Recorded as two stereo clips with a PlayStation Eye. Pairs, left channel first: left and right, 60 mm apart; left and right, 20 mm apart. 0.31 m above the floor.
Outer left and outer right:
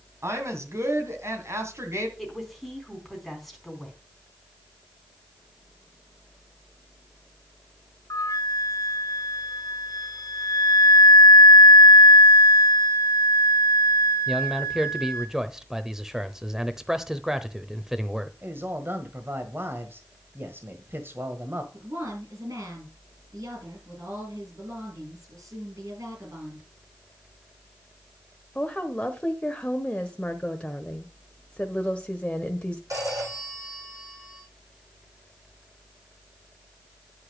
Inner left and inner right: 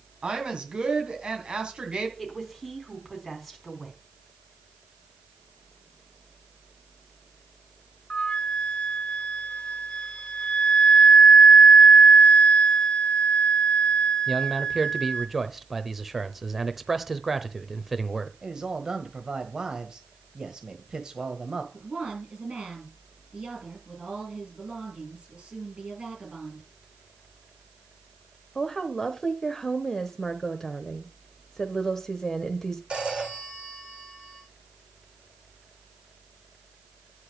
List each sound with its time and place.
0.2 s a woman speaking: 50° right (ahead or behind), 2.5 m
2.2 s a woman speaking: centre (ahead or behind), 3.5 m
8.1 s a flute: 85° left, 1.2 m
14.3 s a man speaking: 10° right (ahead or behind), 0.8 m
18.4 s a man speaking: 40° right (ahead or behind), 1.6 m
21.7 s a woman speaking: 70° right (ahead or behind), 6.5 m
28.6 s a woman speaking: 20° left (ahead or behind), 1.0 m
32.9 s a phone ringing: 65° right (ahead or behind), 8 m